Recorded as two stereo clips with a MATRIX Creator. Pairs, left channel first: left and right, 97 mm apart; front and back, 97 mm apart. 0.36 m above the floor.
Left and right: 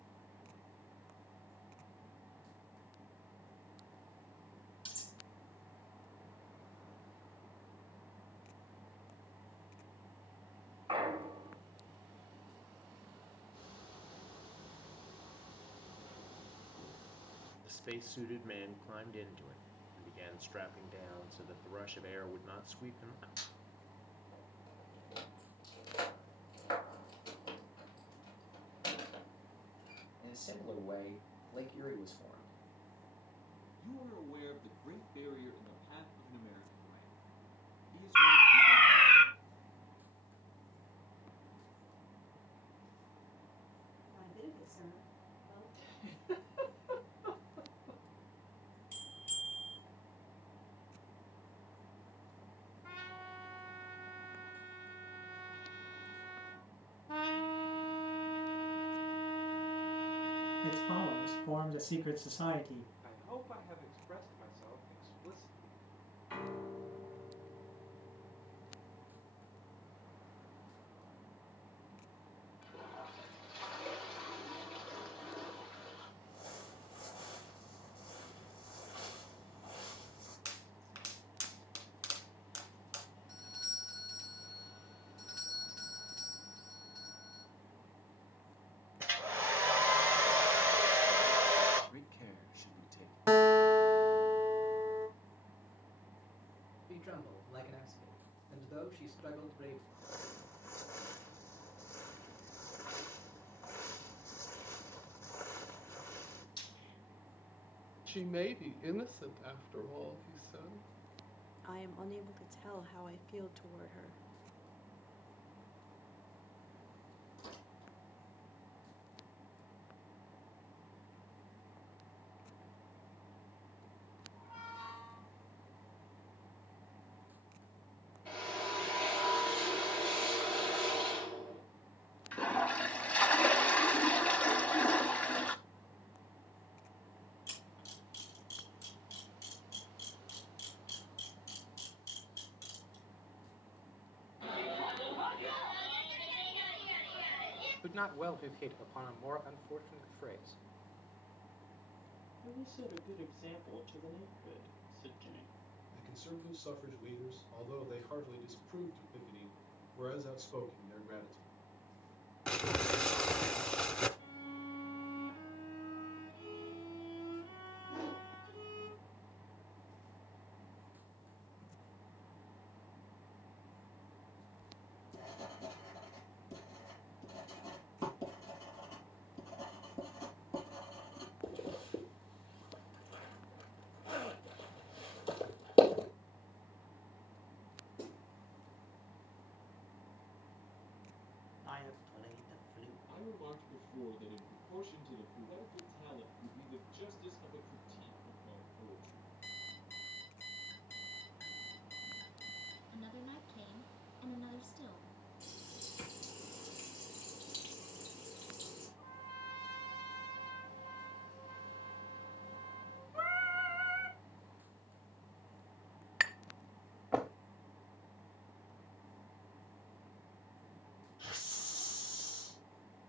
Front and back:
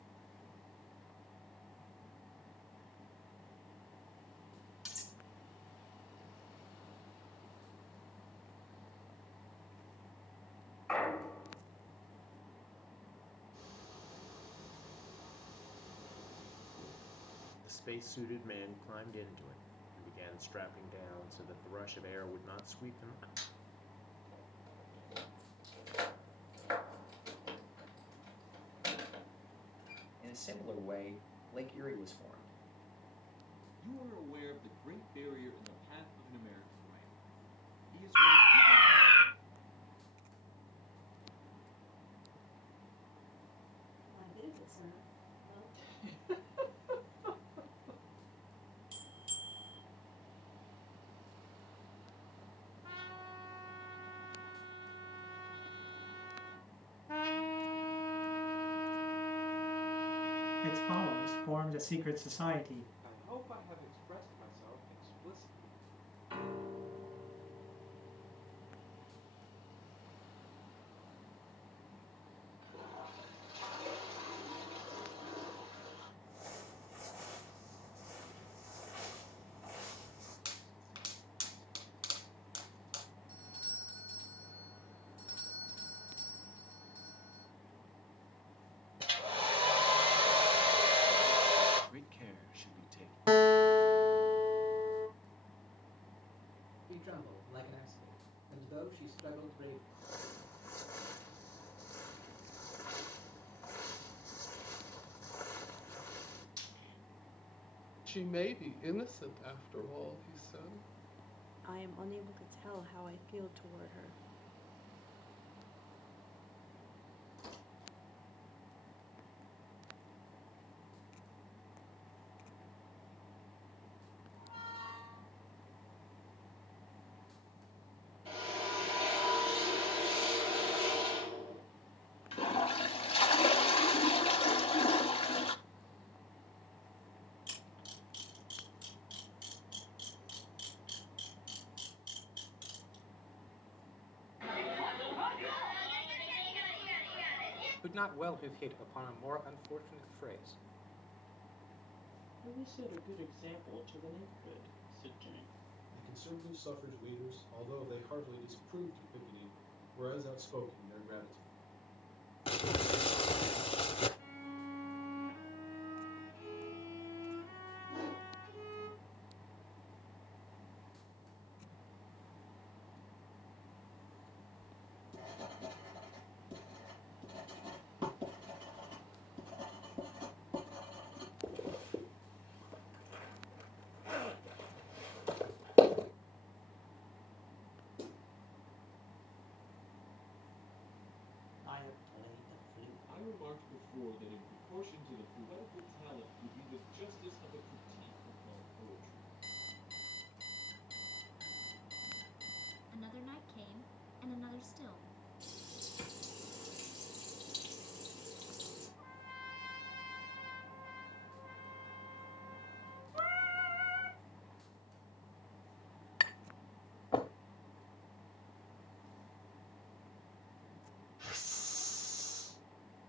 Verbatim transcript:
The space-suited man climbed into it and began strapping down so that the rush of air would not sweep him out. In a similar way, Lake Erie was formed. You are aware of the Great Barrier in the path of an American, right? He is one Why did it, sir? Its followers formed a secret society. I hope I have expressed myself explicitly. She trembled like an aspen, and though she struggled bravely, she may be innocent after all, he said. I am unable to tell how I feel toward her. Could not well have hit upon a more unfortunate phrase. We set a good example to the neighborhood, said Jimmy. The conservative suffrage leaders, although they heartily disapproved of picketing, were as outspoken in their gratitude. I have played the flute. I remarked before that in proportion to the poetical talent would be the justice of a critique upon poetry. Another night came, and another still.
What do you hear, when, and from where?
4.8 s cutlery clinking: 90° left, 1.8 m
10.9 s a clunk: 75° right, 0.6 m
13.5 s ticking: 125° left, 8.5 m
17.6 s a man speaking: 35° right, 1.3 m
23.4 s a squeak: 130° left, 4.5 m
30.2 s a man speaking: 95° left, 2.5 m
33.8 s a man speaking: 140° left, 3.5 m
38.1 s a fire alarm: 175° left, 3 m
44.1 s a woman speaking: 170° right, 5 m
45.7 s a giggle: 150° left, 8.5 m
48.9 s a bell: 160° left, 4 m
52.8 s a trumpet: 165° right, 3 m
57.1 s a trumpet: 65° left, 1.4 m
60.6 s a man speaking: 100° left, 3.5 m
63.0 s a man speaking: 165° left, 6.5 m
66.3 s a piano: 170° left, 3 m
72.6 s a toilet flushing: 170° left, 5.5 m
76.2 s crumpling: 115° left, 7 m
80.5 s a pop: 155° right, 2.5 m
83.3 s a doorbell: 175° right, 4 m
89.0 s a hair dryer: 155° right, 1.3 m
91.9 s a man speaking: 105° left, 1.2 m
93.3 s a guitar: 155° right, 1.3 m
96.9 s a man speaking: 170° left, 5 m
99.9 s crumpling: 50° left, 1.3 m
106.6 s frying: 130° left, 5 m
108.1 s a woman speaking: 55° right, 0.9 m
111.6 s a woman speaking: 165° left, 0.8 m
117.4 s tearing paper: 130° left, 7.5 m
124.3 s a squeak: 170° right, 4 m
128.2 s a drill: 165° left, 4.5 m
132.3 s a toilet flushing: 15° left, 0.6 m
137.5 s a camera shutter: 150° left, 5 m
144.4 s a shout: 110° left, 7 m
147.8 s a man speaking: 55° left, 0.9 m
152.4 s a woman speaking: 150° left, 8 m
155.9 s a man speaking: 175° right, 3.5 m
162.5 s crumpling: 10° left, 0.8 m
164.2 s a violin: 125° left, 3 m
167.9 s a whoosh: 170° right, 5.5 m
174.6 s writing: 145° left, 6.5 m
181.4 s a zipper: 115° left, 4 m
188.0 s a snare drum: 155° left, 6 m
191.6 s a man speaking: 160° right, 3 m
193.1 s a man speaking: 105° left, 8 m
199.4 s an alarm clock: 155° left, 3 m
202.9 s a woman speaking: 95° left, 3 m
205.4 s a running tap: 145° left, 5.5 m
209.0 s a trumpet: 100° left, 3.5 m
213.1 s singing: 160° right, 2 m
216.2 s tapping: 10° right, 0.8 m
221.2 s a hiss: 130° left, 9.5 m